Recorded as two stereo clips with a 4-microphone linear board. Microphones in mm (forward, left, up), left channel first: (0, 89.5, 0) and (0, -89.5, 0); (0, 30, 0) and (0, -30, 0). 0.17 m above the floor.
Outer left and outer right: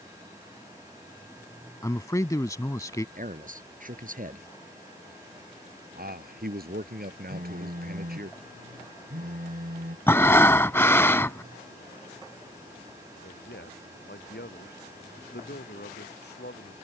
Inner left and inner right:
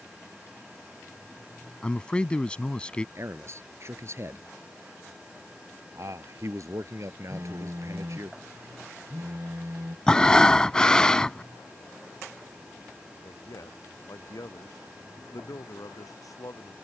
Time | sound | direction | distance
1.8 | a man speaking | 20° left (ahead or behind) | ?
3.1 | a man speaking | 50° right (ahead or behind) | ?
6.0 | a man speaking | 60° right (ahead or behind) | ?
7.3 | a phone buzzing | 55° right (ahead or behind) | ?
10.1 | breathing | 15° left (ahead or behind) | ?
13.2 | a man speaking | 70° left (ahead or behind) | ?